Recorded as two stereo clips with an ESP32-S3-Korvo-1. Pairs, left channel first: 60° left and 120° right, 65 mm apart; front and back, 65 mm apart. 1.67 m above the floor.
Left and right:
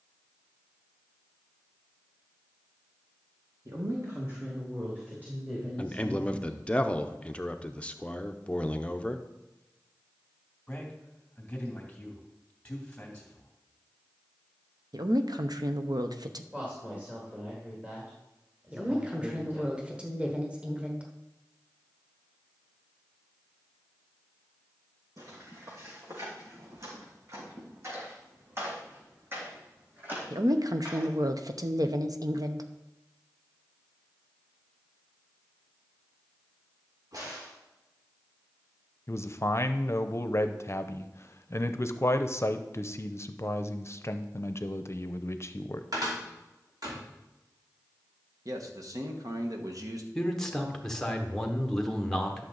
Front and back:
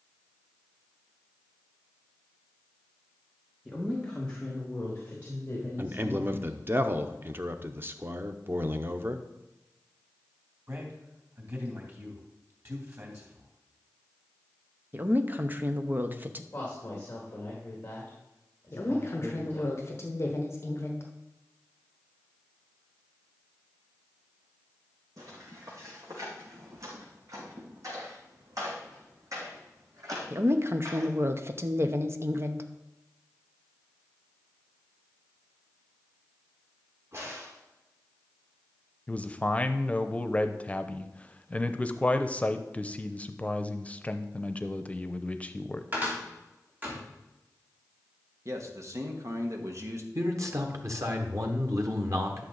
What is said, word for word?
An emblem of the devil, interrupted the squire, boiling over. The only country in the world fit to cross myself when I heard that. The only country in the world fit to live in is England. The only country in the world fit to live in is England. He was a fine, noble red tabby, and it was quite a sight to see the surprising strength and agility with which he worked. Yes, the same kind that was used. Spirit stopped beside one little knot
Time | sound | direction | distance
3.6 | a woman speaking | 85° right | 1.5 m
5.8 | a man speaking | 130° left | 0.7 m
10.7 | a man speaking | 135° left | 3 m
14.9 | a woman speaking | 120° right | 0.8 m
16.5 | a woman speaking | 55° right | 2 m
18.7 | a woman speaking | 45° right | 1.2 m
25.2 | footsteps | 145° right | 5 m
30.3 | a woman speaking | 135° right | 0.8 m
37.1 | a crack | 140° right | 3 m
39.1 | a man speaking | 60° left | 0.6 m
45.9 | a cupboard door | 120° right | 3 m
48.5 | a man speaking | 145° right | 1.4 m
50.1 | a man speaking | 145° left | 1.4 m